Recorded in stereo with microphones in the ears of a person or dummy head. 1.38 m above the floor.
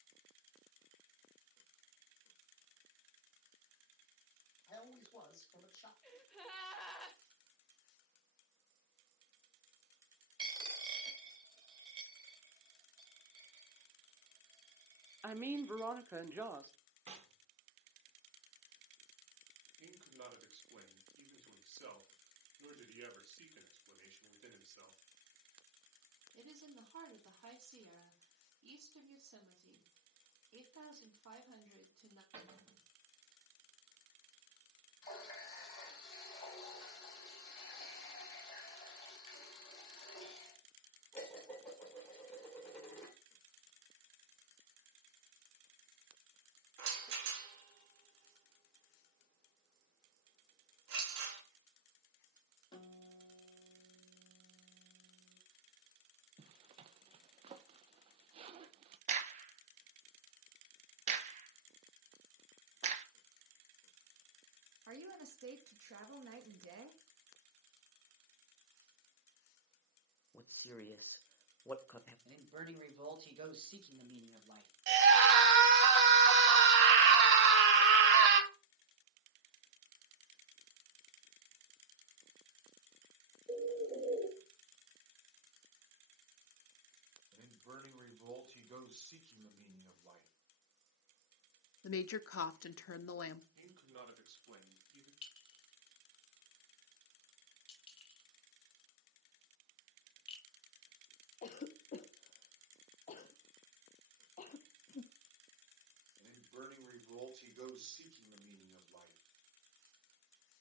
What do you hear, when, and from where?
4.7 s a man speaking: 20° left (ahead or behind), 5 m
6.0 s a gasp: 5° left (ahead or behind), 0.7 m
10.4 s a dropped coin: 20° right (ahead or behind), 1.3 m
15.2 s a woman speaking: 5° right (ahead or behind), 0.6 m
17.1 s knocking: 30° right (ahead or behind), 1.1 m
19.8 s a man speaking: 60° right (ahead or behind), 2.5 m
26.3 s a woman speaking: 80° right, 2.5 m
32.3 s a cupboard door: 30° right (ahead or behind), 1.9 m
35.0 s a running tap: 25° left (ahead or behind), 4.5 m
41.1 s dishes clattering: 10° left (ahead or behind), 3.5 m
46.8 s a rattle: 65° right (ahead or behind), 1.8 m
52.7 s a guitar: 30° left (ahead or behind), 2.5 m
56.4 s a zipper: 30° right (ahead or behind), 0.6 m
59.1 s a crack: 40° right (ahead or behind), 1.0 m
64.9 s a woman speaking: 60° right (ahead or behind), 1.0 m
70.3 s a man speaking: 10° left (ahead or behind), 0.7 m
72.2 s a man speaking: 30° right (ahead or behind), 1.5 m
74.9 s a scream: 65° right (ahead or behind), 1.8 m
83.5 s a bird: 5° right (ahead or behind), 1.8 m
87.3 s a man speaking: 35° right (ahead or behind), 1.6 m
91.8 s a woman speaking: 65° left (ahead or behind), 0.5 m
93.5 s a man speaking: 70° right (ahead or behind), 1.8 m
95.2 s a clink: 30° left (ahead or behind), 1.1 m
101.4 s a cough: 40° left (ahead or behind), 0.5 m
106.2 s a man speaking: 60° right (ahead or behind), 2.5 m